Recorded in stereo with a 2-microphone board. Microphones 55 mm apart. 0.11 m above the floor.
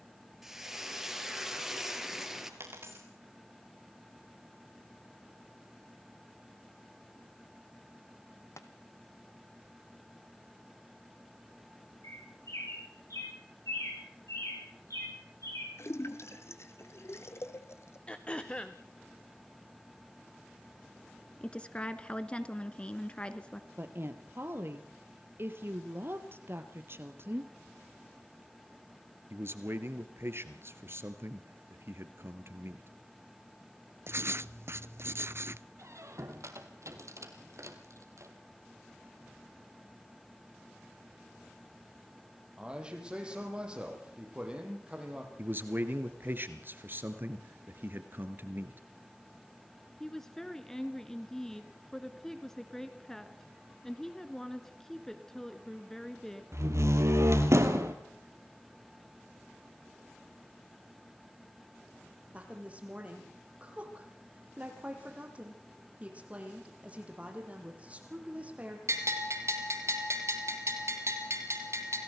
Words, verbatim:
It described how a gentleman came and tried his luck. But Aunt Polly, if you loved Doctor Chilton... He was waiting with patience for something that he had come to meet. I should say so myself. He put in, cutting up... He was waiting with patience for something that he had come to meet. He was very angry indeed, for the pig was a great pet, and he had wanted to keep it till it grew very big. Happened this morning. Cook! And I quite forgotten, he explained as he divided them with scrupulous fair.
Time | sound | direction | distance
0.4 | frying | 5° right (ahead or behind) | 2.5 m
2.6 | a dropped coin | 50° right (ahead or behind) | 5.5 m
8.6 | tapping | 60° left (ahead or behind) | 1.4 m
12.0 | a bird | 70° left (ahead or behind) | 7.5 m
15.8 | a splash | 55° left (ahead or behind) | 1.1 m
18.1 | throat clearing | 20° left (ahead or behind) | 1.7 m
21.4 | a woman speaking | 20° left (ahead or behind) | 1.3 m
23.8 | a woman speaking | 45° right (ahead or behind) | 2.5 m
29.3 | a man speaking | 50° right (ahead or behind) | 2.0 m
34.1 | writing | 50° right (ahead or behind) | 0.6 m
35.8 | a squeak | 65° right (ahead or behind) | 2.5 m
42.6 | a man speaking | 15° right (ahead or behind) | 5 m
45.4 | a man speaking | 40° right (ahead or behind) | 2 m
50.0 | a woman speaking | 5° left (ahead or behind) | 1.2 m
56.5 | a door slam | 60° right (ahead or behind) | 2.5 m
62.3 | a woman speaking | 25° right (ahead or behind) | 5 m
68.9 | a bell | 60° right (ahead or behind) | 4 m